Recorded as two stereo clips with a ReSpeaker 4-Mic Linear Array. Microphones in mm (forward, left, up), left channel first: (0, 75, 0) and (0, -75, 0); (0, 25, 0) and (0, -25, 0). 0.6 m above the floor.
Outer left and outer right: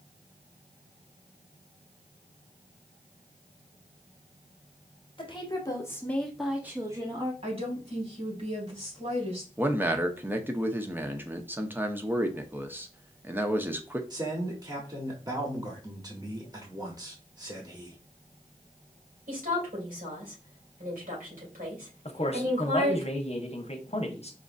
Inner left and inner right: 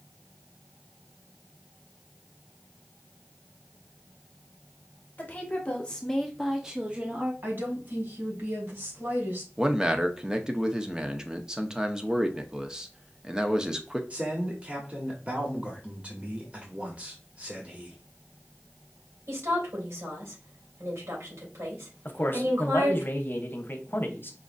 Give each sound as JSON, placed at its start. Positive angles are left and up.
{"t": 5.2, "sound": "a woman speaking", "side_deg": 35, "distance_m": 1.3}
{"t": 7.4, "sound": "a woman speaking", "side_deg": -45, "distance_m": 3.0}
{"t": 9.6, "sound": "a man speaking", "side_deg": -15, "distance_m": 0.7}
{"t": 14.1, "sound": "a man speaking", "side_deg": -25, "distance_m": 1.4}
{"t": 19.3, "sound": "a woman speaking", "side_deg": -65, "distance_m": 3.0}
{"t": 22.1, "sound": "a man speaking", "side_deg": 45, "distance_m": 0.8}